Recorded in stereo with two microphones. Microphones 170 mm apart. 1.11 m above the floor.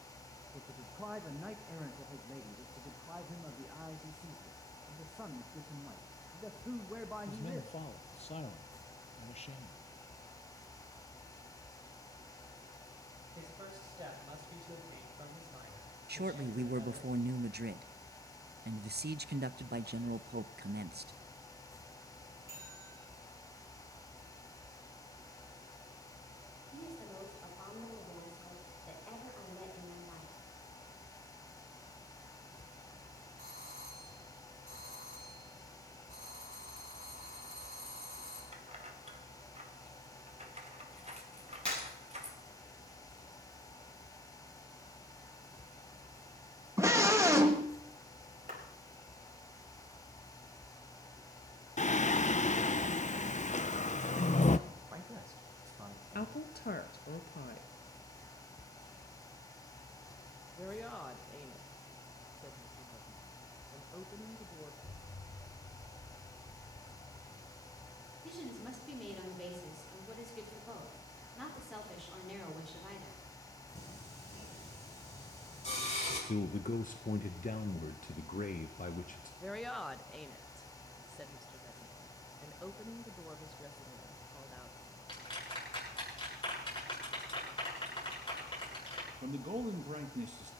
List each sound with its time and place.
0.5 s a man speaking: 5° right (ahead or behind), 1.2 m
7.3 s a man speaking: 40° left (ahead or behind), 0.8 m
13.3 s a man speaking: 25° right (ahead or behind), 4.5 m
16.1 s a man speaking: 70° right (ahead or behind), 0.6 m
22.5 s a bell: 20° right (ahead or behind), 9.5 m
26.7 s a woman speaking: 5° left (ahead or behind), 5.5 m
33.4 s a doorbell: 60° right (ahead or behind), 5.5 m
38.5 s keys jangling: 40° right (ahead or behind), 1.9 m
41.6 s a finger snap: 5° left (ahead or behind), 9 m
46.8 s a scream: 15° right (ahead or behind), 2.0 m
48.5 s a clap: 55° right (ahead or behind), 4.5 m
51.8 s singing: 45° left (ahead or behind), 0.6 m
54.7 s a man speaking: 20° right (ahead or behind), 1.5 m
56.1 s a woman speaking: 65° left (ahead or behind), 0.9 m
60.6 s a woman speaking: 5° left (ahead or behind), 1.0 m
64.8 s an explosion: 40° left (ahead or behind), 1.7 m
68.2 s a woman speaking: centre (ahead or behind), 4 m
73.8 s singing: 40° left (ahead or behind), 7.5 m
76.3 s a man speaking: 50° left (ahead or behind), 0.8 m
79.4 s a woman speaking: centre (ahead or behind), 0.9 m
85.1 s a clap: 30° left (ahead or behind), 9.5 m
89.2 s a man speaking: 45° right (ahead or behind), 1.5 m